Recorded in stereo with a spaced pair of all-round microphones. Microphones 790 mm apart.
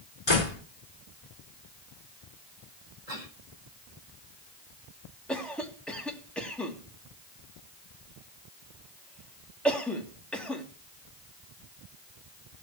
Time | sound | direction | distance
0.3 | a door slam | 35° left (ahead or behind) | 2.5 m
3.1 | a cough | 50° right (ahead or behind) | 6.5 m
5.3 | a cough | centre (ahead or behind) | 2.5 m